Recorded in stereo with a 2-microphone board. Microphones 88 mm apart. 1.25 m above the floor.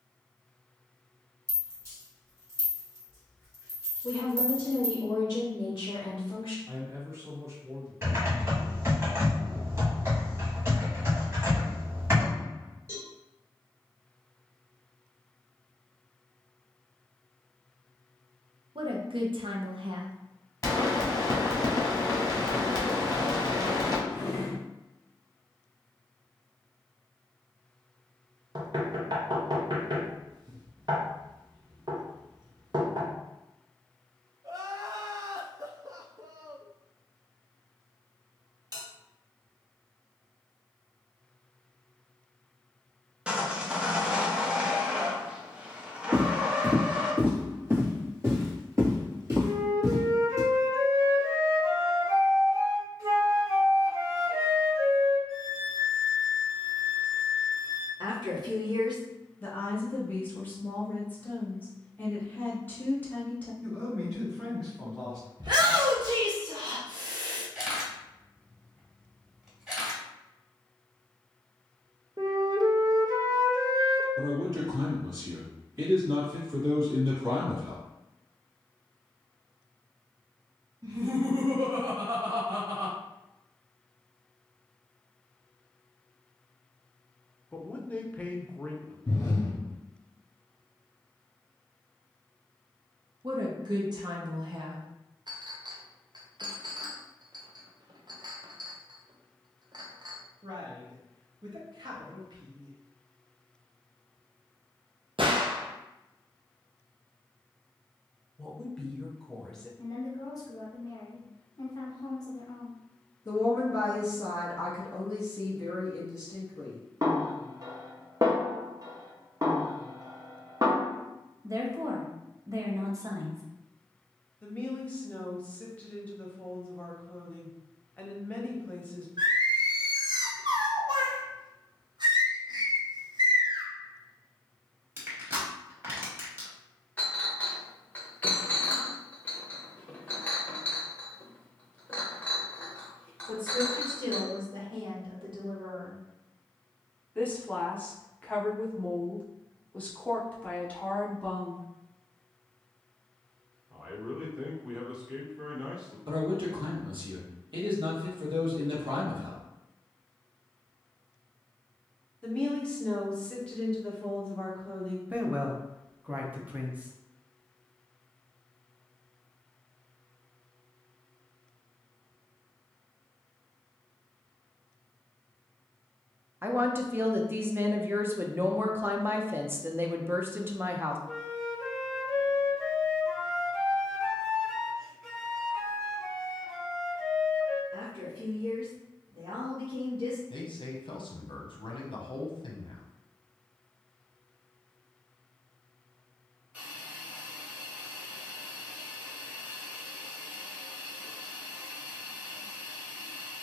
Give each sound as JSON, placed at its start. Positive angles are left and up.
{"t": 1.5, "sound": "a rattle", "side_deg": -30, "distance_m": 1.8}
{"t": 4.0, "sound": "a woman speaking", "side_deg": 40, "distance_m": 0.8}
{"t": 6.7, "sound": "a man speaking", "side_deg": -35, "distance_m": 1.8}
{"t": 8.0, "sound": "typing on a keyboard", "side_deg": -30, "distance_m": 1.3}
{"t": 12.9, "sound": "a cowbell", "side_deg": -30, "distance_m": 1.7}
{"t": 18.8, "sound": "a woman speaking", "side_deg": -75, "distance_m": 0.7}
{"t": 20.6, "sound": "a pop", "side_deg": 40, "distance_m": 1.1}
{"t": 24.1, "sound": "a drawer", "side_deg": 30, "distance_m": 1.5}
{"t": 28.6, "sound": "knocking", "side_deg": -55, "distance_m": 0.7}
{"t": 34.4, "sound": "crying", "side_deg": -40, "distance_m": 0.6}
{"t": 38.7, "sound": "a bell", "side_deg": -50, "distance_m": 1.7}
{"t": 43.3, "sound": "sawing", "side_deg": -15, "distance_m": 0.7}
{"t": 46.1, "sound": "footsteps", "side_deg": -10, "distance_m": 1.9}
{"t": 49.4, "sound": "a flute", "side_deg": -35, "distance_m": 1.4}
{"t": 55.3, "sound": "a violin", "side_deg": 0, "distance_m": 0.9}
{"t": 58.0, "sound": "a woman speaking", "side_deg": -55, "distance_m": 1.1}
{"t": 59.4, "sound": "a woman speaking", "side_deg": 20, "distance_m": 1.1}
{"t": 63.6, "sound": "a man speaking", "side_deg": 0, "distance_m": 1.0}
{"t": 65.4, "sound": "a shout", "side_deg": -55, "distance_m": 0.8}
{"t": 67.5, "sound": "a camera shutter", "side_deg": -5, "distance_m": 1.5}
{"t": 72.2, "sound": "a flute", "side_deg": -50, "distance_m": 0.5}
{"t": 74.2, "sound": "a man speaking", "side_deg": -45, "distance_m": 1.4}
{"t": 80.8, "sound": "laughter", "side_deg": -60, "distance_m": 1.8}
{"t": 87.5, "sound": "a man speaking", "side_deg": 15, "distance_m": 0.6}
{"t": 89.1, "sound": "breathing", "side_deg": 30, "distance_m": 0.8}
{"t": 93.2, "sound": "a woman speaking", "side_deg": -55, "distance_m": 0.8}
{"t": 95.3, "sound": "a clink", "side_deg": -55, "distance_m": 0.5}
{"t": 100.4, "sound": "a man speaking", "side_deg": -55, "distance_m": 1.1}
{"t": 105.2, "sound": "a gunshot", "side_deg": -75, "distance_m": 0.6}
{"t": 108.4, "sound": "a woman speaking", "side_deg": 5, "distance_m": 0.9}
{"t": 109.8, "sound": "a woman speaking", "side_deg": 45, "distance_m": 0.5}
{"t": 113.2, "sound": "a woman speaking", "side_deg": 30, "distance_m": 1.7}
{"t": 117.0, "sound": "a snare drum", "side_deg": -40, "distance_m": 0.7}
{"t": 121.4, "sound": "a woman speaking", "side_deg": -40, "distance_m": 0.9}
{"t": 124.4, "sound": "a woman speaking", "side_deg": 15, "distance_m": 0.9}
{"t": 129.2, "sound": "singing", "side_deg": -60, "distance_m": 0.7}
{"t": 135.0, "sound": "crushing", "side_deg": -30, "distance_m": 1.3}
{"t": 137.0, "sound": "a clink", "side_deg": 20, "distance_m": 0.7}
{"t": 143.3, "sound": "a woman speaking", "side_deg": -75, "distance_m": 1.3}
{"t": 147.2, "sound": "a woman speaking", "side_deg": 15, "distance_m": 0.8}
{"t": 153.7, "sound": "a man speaking", "side_deg": -10, "distance_m": 1.0}
{"t": 156.1, "sound": "a man speaking", "side_deg": -70, "distance_m": 1.0}
{"t": 162.2, "sound": "a woman speaking", "side_deg": 10, "distance_m": 1.0}
{"t": 165.1, "sound": "a man speaking", "side_deg": -20, "distance_m": 0.6}
{"t": 176.4, "sound": "a woman speaking", "side_deg": -25, "distance_m": 0.5}
{"t": 181.1, "sound": "a flute", "side_deg": 5, "distance_m": 0.6}
{"t": 187.7, "sound": "a woman speaking", "side_deg": -70, "distance_m": 1.1}
{"t": 190.3, "sound": "a man speaking", "side_deg": 70, "distance_m": 0.7}
{"t": 196.5, "sound": "a hiss", "side_deg": -20, "distance_m": 1.8}